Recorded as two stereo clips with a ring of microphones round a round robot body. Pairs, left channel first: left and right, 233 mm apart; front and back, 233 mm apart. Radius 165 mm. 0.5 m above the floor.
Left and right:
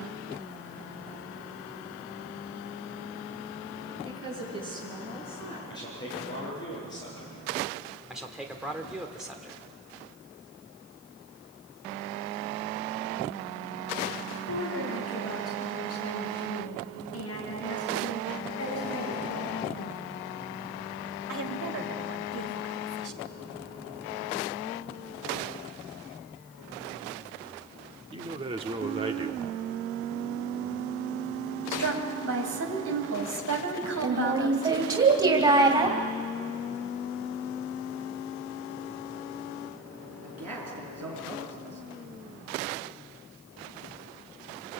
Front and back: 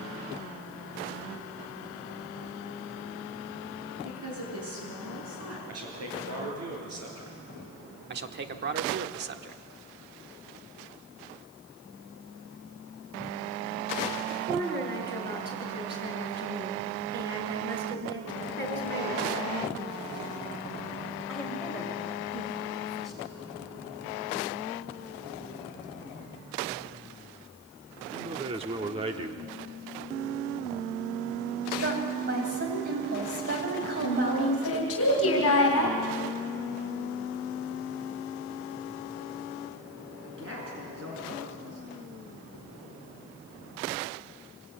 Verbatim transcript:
Because of his small size. I shall take a broader view of the subject. I shall take a broader view of the subject. As well as I do. Struck by sudden impulse, Beverly called Val and said, "To you, dear Diana." He acts in his own consequences.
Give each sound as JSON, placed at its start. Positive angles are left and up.
{"t": 4.0, "sound": "a woman speaking", "azimuth_deg": -140, "distance_m": 8.0}
{"t": 5.7, "sound": "a man speaking", "azimuth_deg": 170, "distance_m": 8.5}
{"t": 8.1, "sound": "a man speaking", "azimuth_deg": -175, "distance_m": 1.4}
{"t": 14.3, "sound": "a woman speaking", "azimuth_deg": 135, "distance_m": 7.0}
{"t": 21.3, "sound": "a woman speaking", "azimuth_deg": -90, "distance_m": 2.5}
{"t": 28.1, "sound": "a man speaking", "azimuth_deg": -135, "distance_m": 1.1}
{"t": 31.7, "sound": "a woman speaking", "azimuth_deg": -120, "distance_m": 3.5}
{"t": 33.8, "sound": "a woman speaking", "azimuth_deg": -25, "distance_m": 2.5}
{"t": 40.2, "sound": "a man speaking", "azimuth_deg": -125, "distance_m": 6.0}